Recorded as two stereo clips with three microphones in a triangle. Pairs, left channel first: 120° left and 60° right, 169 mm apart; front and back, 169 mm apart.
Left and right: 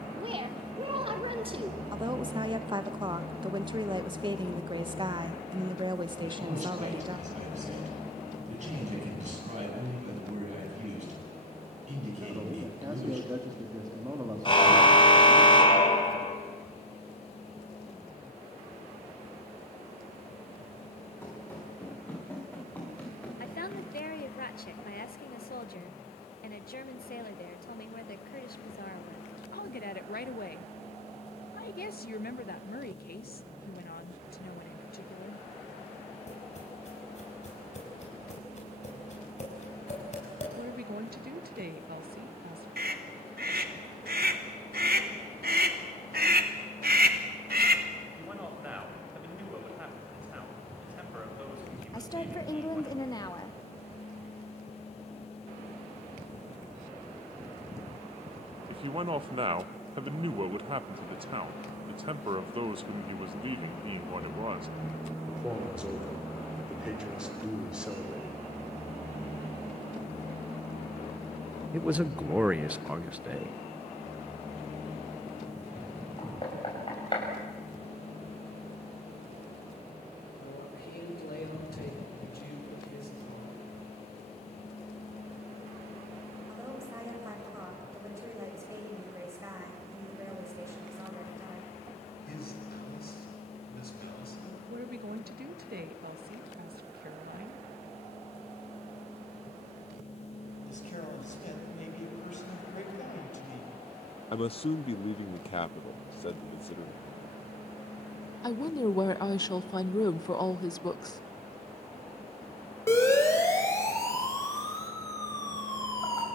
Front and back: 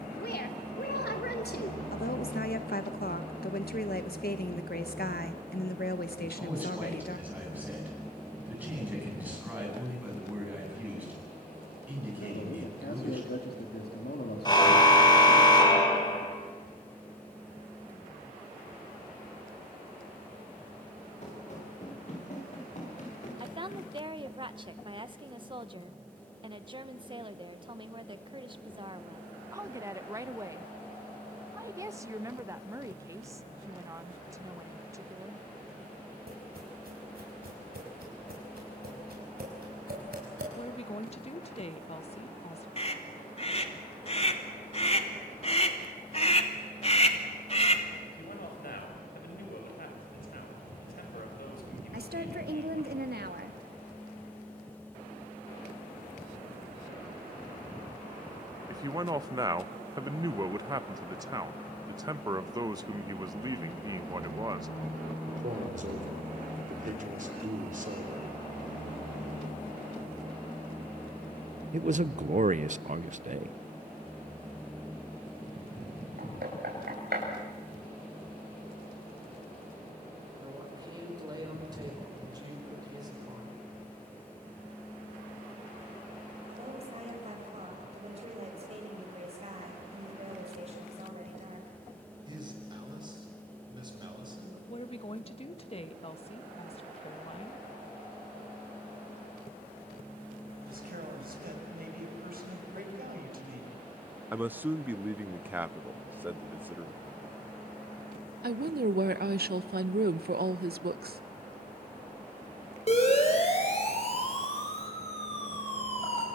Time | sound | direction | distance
0.2 | a woman speaking | 5° right | 3 m
1.9 | a woman speaking | straight ahead | 1.7 m
6.2 | a man speaking | 100° right | 10 m
12.2 | a man speaking | 10° left | 2.5 m
14.4 | a car horn | 65° left | 4 m
21.2 | running footsteps | 45° left | 9.5 m
23.4 | a woman speaking | 125° left | 1.3 m
29.5 | a woman speaking | 110° left | 0.8 m
36.3 | tapping | 165° left | 5.5 m
40.5 | a woman speaking | 50° right | 1.5 m
42.8 | a scream | 50° right | 3 m
48.1 | a man speaking | 20° left | 6 m
51.9 | a woman speaking | 175° right | 2 m
58.7 | a man speaking | 115° right | 1.0 m
65.3 | a man speaking | 145° right | 4 m
71.7 | a man speaking | 140° right | 0.6 m
76.2 | knocking | 175° left | 7 m
80.4 | a man speaking | 115° left | 5 m
86.5 | a woman speaking | 130° right | 6 m
92.2 | a man speaking | 120° left | 6 m
94.7 | a woman speaking | 50° right | 1.4 m
100.7 | a man speaking | 160° left | 6.5 m
104.3 | a man speaking | 110° left | 0.5 m
108.4 | a woman speaking | 175° right | 0.6 m
112.9 | a siren | 45° left | 4.5 m